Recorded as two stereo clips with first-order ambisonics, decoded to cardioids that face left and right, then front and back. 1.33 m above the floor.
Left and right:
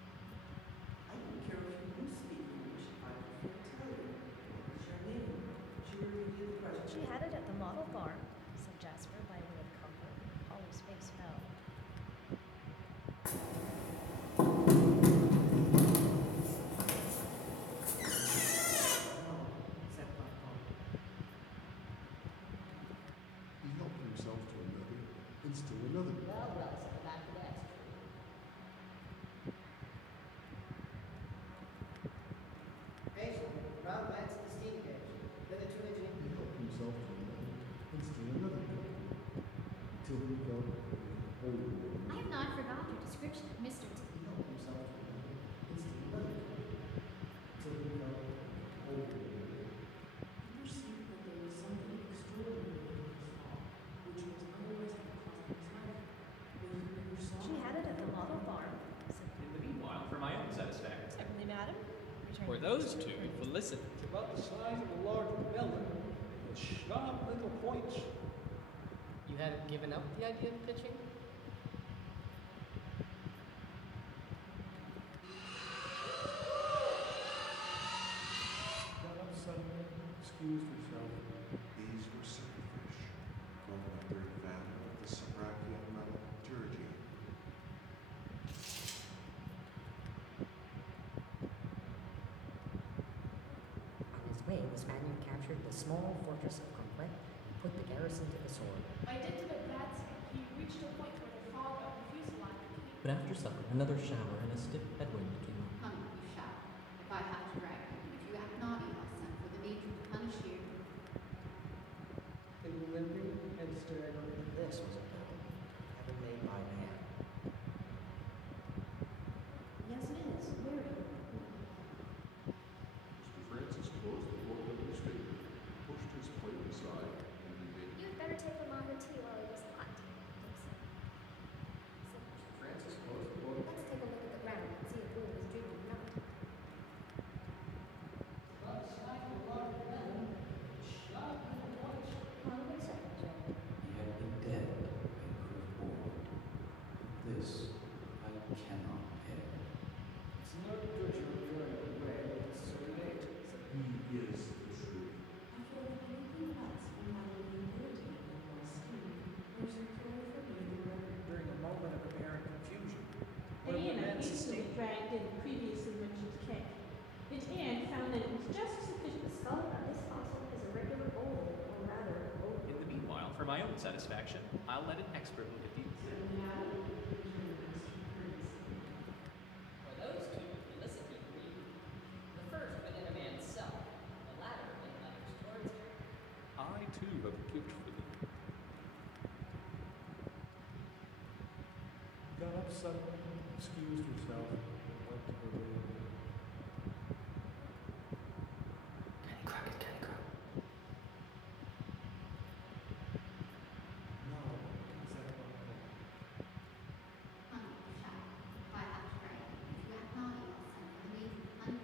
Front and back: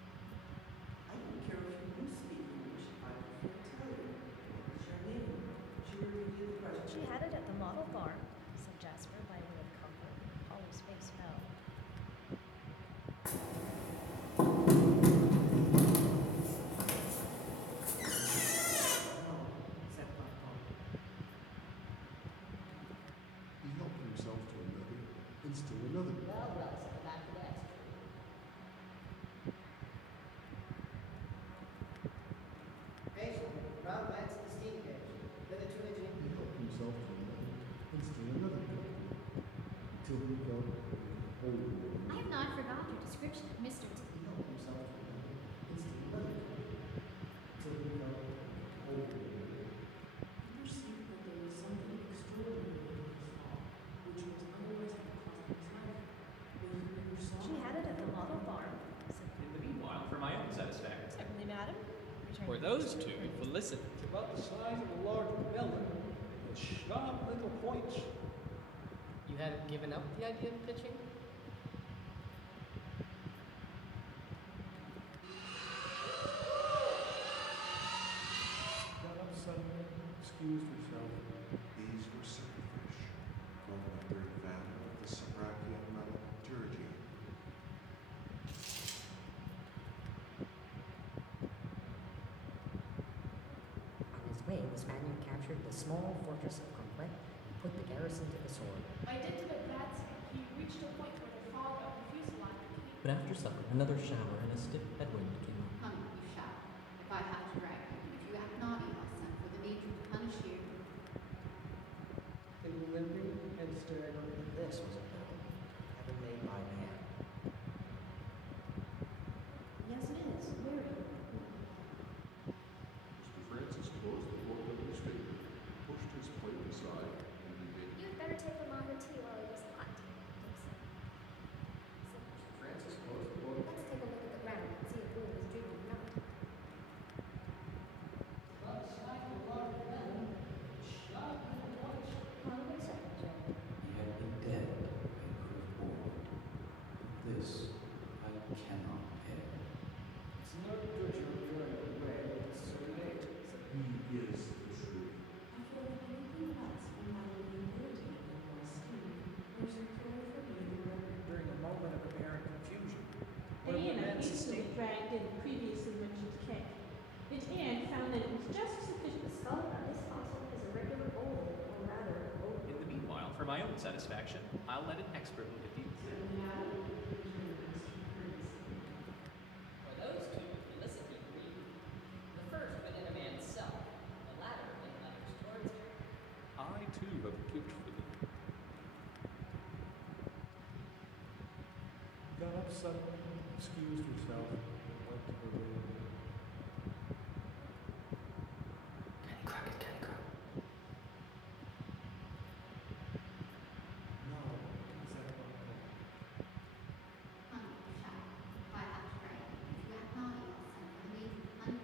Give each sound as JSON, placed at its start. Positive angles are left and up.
{"t": 1.1, "sound": "a woman speaking", "azimuth_deg": 150, "distance_m": 3.0}
{"t": 6.9, "sound": "a woman speaking", "azimuth_deg": 20, "distance_m": 0.6}
{"t": 13.2, "sound": "knocking", "azimuth_deg": 70, "distance_m": 1.6}
{"t": 19.1, "sound": "a man speaking", "azimuth_deg": 180, "distance_m": 2.5}
{"t": 23.6, "sound": "a man speaking", "azimuth_deg": 85, "distance_m": 1.1}
{"t": 26.2, "sound": "a woman speaking", "azimuth_deg": 55, "distance_m": 0.9}
{"t": 33.1, "sound": "a man speaking", "azimuth_deg": 60, "distance_m": 4.0}
{"t": 36.2, "sound": "a man speaking", "azimuth_deg": 150, "distance_m": 1.0}
{"t": 42.1, "sound": "a woman speaking", "azimuth_deg": -165, "distance_m": 0.8}
{"t": 44.1, "sound": "a man speaking", "azimuth_deg": 140, "distance_m": 3.5}
{"t": 50.4, "sound": "a woman speaking", "azimuth_deg": -165, "distance_m": 3.5}
{"t": 57.4, "sound": "a woman speaking", "azimuth_deg": 95, "distance_m": 1.2}
{"t": 59.4, "sound": "a man speaking", "azimuth_deg": 175, "distance_m": 2.5}
{"t": 61.1, "sound": "a woman speaking", "azimuth_deg": -75, "distance_m": 0.8}
{"t": 62.5, "sound": "a man speaking", "azimuth_deg": 130, "distance_m": 0.6}
{"t": 63.9, "sound": "a man speaking", "azimuth_deg": -135, "distance_m": 1.6}
{"t": 69.3, "sound": "a man speaking", "azimuth_deg": -95, "distance_m": 1.0}
{"t": 75.2, "sound": "a splash", "azimuth_deg": 155, "distance_m": 1.6}
{"t": 78.9, "sound": "a man speaking", "azimuth_deg": -165, "distance_m": 1.5}
{"t": 81.8, "sound": "a man speaking", "azimuth_deg": -135, "distance_m": 1.1}
{"t": 88.5, "sound": "crumpling", "azimuth_deg": 175, "distance_m": 3.0}
{"t": 94.1, "sound": "a man speaking", "azimuth_deg": -105, "distance_m": 1.0}
{"t": 99.0, "sound": "a woman speaking", "azimuth_deg": 155, "distance_m": 3.0}
{"t": 103.0, "sound": "a man speaking", "azimuth_deg": 15, "distance_m": 0.6}
{"t": 105.8, "sound": "a woman speaking", "azimuth_deg": -165, "distance_m": 3.0}
{"t": 112.6, "sound": "a woman speaking", "azimuth_deg": 175, "distance_m": 1.7}
{"t": 114.4, "sound": "a man speaking", "azimuth_deg": -115, "distance_m": 1.4}
{"t": 119.8, "sound": "a woman speaking", "azimuth_deg": 170, "distance_m": 2.5}
{"t": 123.2, "sound": "a man speaking", "azimuth_deg": 160, "distance_m": 1.3}
{"t": 128.0, "sound": "a woman speaking", "azimuth_deg": 60, "distance_m": 1.1}
{"t": 132.3, "sound": "a man speaking", "azimuth_deg": 70, "distance_m": 2.5}
{"t": 133.7, "sound": "a woman speaking", "azimuth_deg": 70, "distance_m": 1.7}
{"t": 138.4, "sound": "a man speaking", "azimuth_deg": 90, "distance_m": 3.0}
{"t": 142.4, "sound": "a woman speaking", "azimuth_deg": -155, "distance_m": 1.6}
{"t": 143.8, "sound": "a man speaking", "azimuth_deg": -175, "distance_m": 3.5}
{"t": 150.4, "sound": "a man speaking", "azimuth_deg": 120, "distance_m": 2.5}
{"t": 153.7, "sound": "a man speaking", "azimuth_deg": 85, "distance_m": 3.5}
{"t": 155.5, "sound": "a woman speaking", "azimuth_deg": 105, "distance_m": 4.0}
{"t": 161.3, "sound": "a woman speaking", "azimuth_deg": -135, "distance_m": 0.9}
{"t": 163.7, "sound": "a woman speaking", "azimuth_deg": 155, "distance_m": 1.0}
{"t": 169.2, "sound": "a woman speaking", "azimuth_deg": 65, "distance_m": 1.1}
{"t": 172.7, "sound": "a man speaking", "azimuth_deg": 80, "distance_m": 0.9}
{"t": 175.9, "sound": "a woman speaking", "azimuth_deg": 65, "distance_m": 3.0}
{"t": 179.8, "sound": "a man speaking", "azimuth_deg": 160, "distance_m": 3.5}
{"t": 186.6, "sound": "a man speaking", "azimuth_deg": 70, "distance_m": 0.6}
{"t": 192.3, "sound": "a man speaking", "azimuth_deg": 140, "distance_m": 1.3}
{"t": 199.2, "sound": "whispering", "azimuth_deg": -105, "distance_m": 1.6}
{"t": 204.2, "sound": "a man speaking", "azimuth_deg": 180, "distance_m": 4.0}
{"t": 207.5, "sound": "a woman speaking", "azimuth_deg": 80, "distance_m": 4.5}